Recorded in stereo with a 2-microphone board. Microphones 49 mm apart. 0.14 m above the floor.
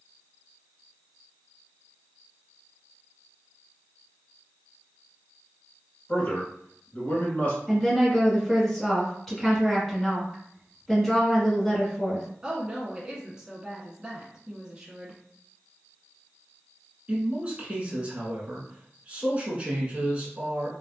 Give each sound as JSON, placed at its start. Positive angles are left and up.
{"t": 6.1, "sound": "a man speaking", "side_deg": 40, "distance_m": 1.5}
{"t": 7.7, "sound": "a woman speaking", "side_deg": 5, "distance_m": 1.7}
{"t": 12.4, "sound": "a woman speaking", "side_deg": -15, "distance_m": 1.1}
{"t": 17.1, "sound": "a man speaking", "side_deg": -25, "distance_m": 1.3}